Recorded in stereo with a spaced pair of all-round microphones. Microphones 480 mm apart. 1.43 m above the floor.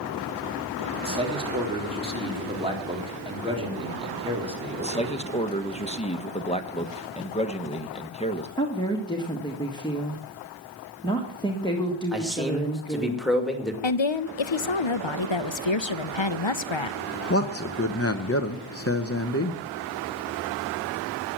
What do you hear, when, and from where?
1.0 s a man speaking: 10° right (ahead or behind), 3.5 m
4.8 s a man speaking: 15° left (ahead or behind), 1.2 m
8.6 s a woman speaking: 10° left (ahead or behind), 1.6 m
12.1 s a man speaking: centre (ahead or behind), 2.5 m
13.8 s a woman speaking: 65° left (ahead or behind), 0.8 m
17.3 s a man speaking: 30° left (ahead or behind), 0.9 m